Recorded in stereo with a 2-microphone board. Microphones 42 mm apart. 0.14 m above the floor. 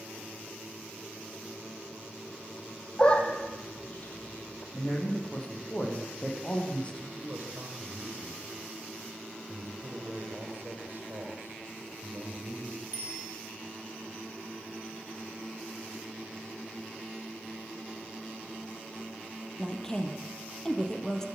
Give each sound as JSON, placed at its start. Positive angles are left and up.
{"t": 3.0, "sound": "a dog barking", "side_deg": 25, "distance_m": 2.5}
{"t": 4.7, "sound": "a man speaking", "side_deg": 25, "distance_m": 5.0}
{"t": 7.1, "sound": "a man speaking", "side_deg": -55, "distance_m": 5.5}
{"t": 12.9, "sound": "a bicycle bell", "side_deg": -40, "distance_m": 9.0}
{"t": 19.6, "sound": "a woman speaking", "side_deg": 10, "distance_m": 3.5}